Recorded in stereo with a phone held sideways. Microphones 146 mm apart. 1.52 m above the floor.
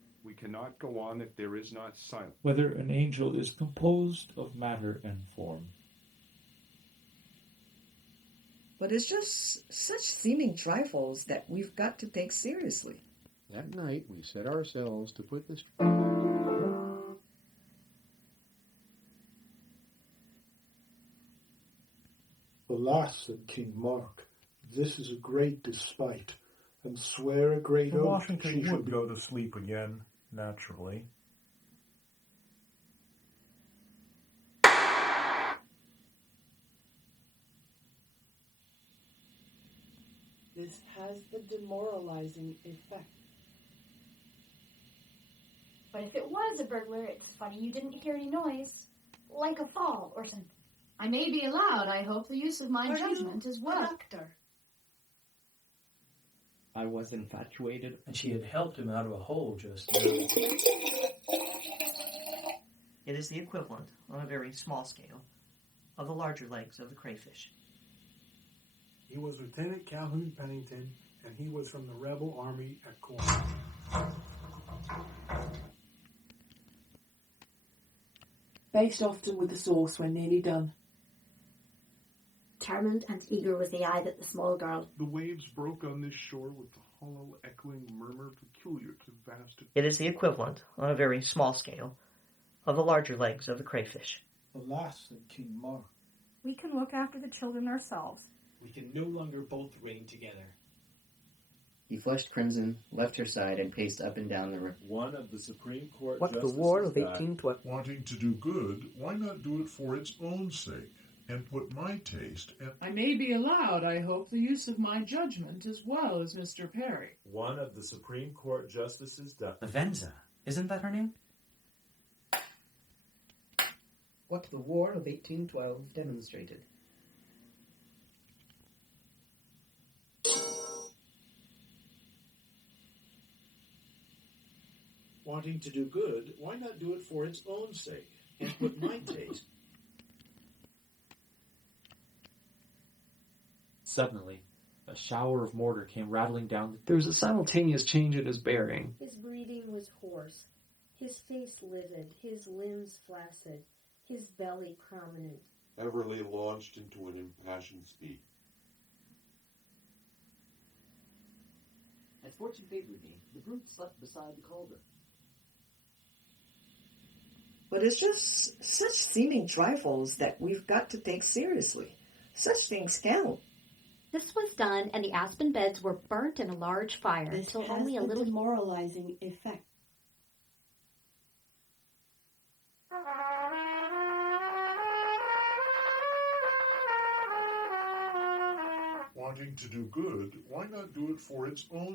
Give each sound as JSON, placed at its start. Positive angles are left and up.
{"t": 0.2, "sound": "a man speaking", "side_deg": -10, "distance_m": 0.7}
{"t": 2.4, "sound": "a man speaking", "side_deg": -50, "distance_m": 0.7}
{"t": 8.8, "sound": "a woman speaking", "side_deg": -75, "distance_m": 0.6}
{"t": 13.5, "sound": "a man speaking", "side_deg": -35, "distance_m": 0.6}
{"t": 15.8, "sound": "a piano", "side_deg": 30, "distance_m": 0.6}
{"t": 22.7, "sound": "a man speaking", "side_deg": -30, "distance_m": 1.4}
{"t": 27.9, "sound": "a man speaking", "side_deg": 15, "distance_m": 0.8}
{"t": 34.6, "sound": "a clap", "side_deg": -5, "distance_m": 0.5}
{"t": 40.5, "sound": "a woman speaking", "side_deg": -45, "distance_m": 1.6}
{"t": 45.9, "sound": "a woman speaking", "side_deg": -10, "distance_m": 1.6}
{"t": 51.0, "sound": "a woman speaking", "side_deg": -25, "distance_m": 2.0}
{"t": 52.9, "sound": "a woman speaking", "side_deg": -5, "distance_m": 2.5}
{"t": 56.8, "sound": "a man speaking", "side_deg": -45, "distance_m": 0.6}
{"t": 58.1, "sound": "a man speaking", "side_deg": 0, "distance_m": 2.5}
{"t": 59.9, "sound": "a splash", "side_deg": -30, "distance_m": 0.8}
{"t": 63.1, "sound": "a man speaking", "side_deg": 5, "distance_m": 1.4}
{"t": 69.1, "sound": "a man speaking", "side_deg": -15, "distance_m": 1.4}
{"t": 73.2, "sound": "a cupboard door", "side_deg": -10, "distance_m": 3.0}
{"t": 78.7, "sound": "a woman speaking", "side_deg": -15, "distance_m": 1.2}
{"t": 82.6, "sound": "a woman speaking", "side_deg": 15, "distance_m": 2.5}
{"t": 85.0, "sound": "a man speaking", "side_deg": -10, "distance_m": 0.9}
{"t": 89.8, "sound": "a man speaking", "side_deg": 5, "distance_m": 0.8}
{"t": 94.5, "sound": "a man speaking", "side_deg": 0, "distance_m": 1.5}
{"t": 96.4, "sound": "a woman speaking", "side_deg": 15, "distance_m": 0.9}
{"t": 98.6, "sound": "a man speaking", "side_deg": -50, "distance_m": 1.7}
{"t": 101.9, "sound": "a man speaking", "side_deg": -65, "distance_m": 0.9}
{"t": 104.8, "sound": "a man speaking", "side_deg": 20, "distance_m": 2.5}
{"t": 106.2, "sound": "a man speaking", "side_deg": 15, "distance_m": 0.6}
{"t": 107.6, "sound": "a man speaking", "side_deg": 0, "distance_m": 2.0}
{"t": 112.8, "sound": "a woman speaking", "side_deg": -80, "distance_m": 1.0}
{"t": 117.2, "sound": "a man speaking", "side_deg": -20, "distance_m": 1.9}
{"t": 119.6, "sound": "a man speaking", "side_deg": 0, "distance_m": 1.4}
{"t": 122.3, "sound": "a clap", "side_deg": -35, "distance_m": 1.0}
{"t": 124.3, "sound": "a man speaking", "side_deg": -80, "distance_m": 1.2}
{"t": 130.2, "sound": "a chime", "side_deg": 35, "distance_m": 0.5}
{"t": 135.2, "sound": "a man speaking", "side_deg": -45, "distance_m": 1.6}
{"t": 138.4, "sound": "a giggle", "side_deg": 10, "distance_m": 2.5}
{"t": 143.9, "sound": "a man speaking", "side_deg": -35, "distance_m": 0.7}
{"t": 146.9, "sound": "a man speaking", "side_deg": -5, "distance_m": 1.0}
{"t": 149.0, "sound": "a woman speaking", "side_deg": -30, "distance_m": 1.4}
{"t": 155.8, "sound": "a man speaking", "side_deg": -45, "distance_m": 1.4}
{"t": 162.2, "sound": "a man speaking", "side_deg": 10, "distance_m": 2.5}
{"t": 167.7, "sound": "a woman speaking", "side_deg": -60, "distance_m": 1.1}
{"t": 174.1, "sound": "a woman speaking", "side_deg": 5, "distance_m": 1.0}
{"t": 177.3, "sound": "a woman speaking", "side_deg": -50, "distance_m": 1.2}
{"t": 182.9, "sound": "a trumpet", "side_deg": -30, "distance_m": 0.8}
{"t": 189.2, "sound": "a man speaking", "side_deg": -30, "distance_m": 1.8}